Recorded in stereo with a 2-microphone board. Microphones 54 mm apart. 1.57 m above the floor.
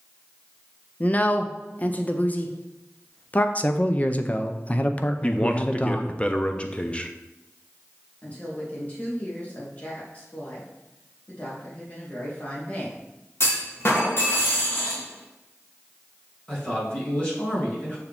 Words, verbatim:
No, answered the Woozy. Several years ago, I had a partner who had a dog. He wanted to get a better education. Until within two years of Jack's life, the doctor had been a very fine man. I thought the English army and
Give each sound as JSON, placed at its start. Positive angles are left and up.
{"t": 1.0, "sound": "a woman speaking", "side_deg": 30, "distance_m": 0.5}
{"t": 3.5, "sound": "a man speaking", "side_deg": 30, "distance_m": 0.5}
{"t": 5.2, "sound": "a man speaking", "side_deg": 20, "distance_m": 0.5}
{"t": 8.2, "sound": "a woman speaking", "side_deg": 30, "distance_m": 2.5}
{"t": 13.4, "sound": "a clunk", "side_deg": 55, "distance_m": 1.9}
{"t": 16.5, "sound": "a man speaking", "side_deg": 25, "distance_m": 2.5}